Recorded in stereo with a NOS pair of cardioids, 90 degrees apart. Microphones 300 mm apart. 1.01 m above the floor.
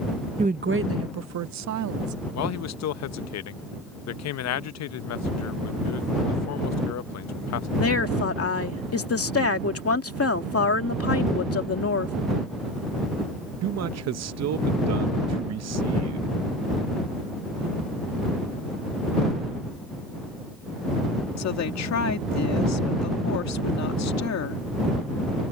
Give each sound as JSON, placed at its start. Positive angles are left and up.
{"t": 0.4, "sound": "a woman speaking", "azimuth_deg": -20}
{"t": 2.4, "sound": "a man speaking", "azimuth_deg": 65}
{"t": 7.8, "sound": "a woman speaking", "azimuth_deg": 55}
{"t": 13.6, "sound": "a man speaking", "azimuth_deg": -60}
{"t": 21.4, "sound": "a woman speaking", "azimuth_deg": 65}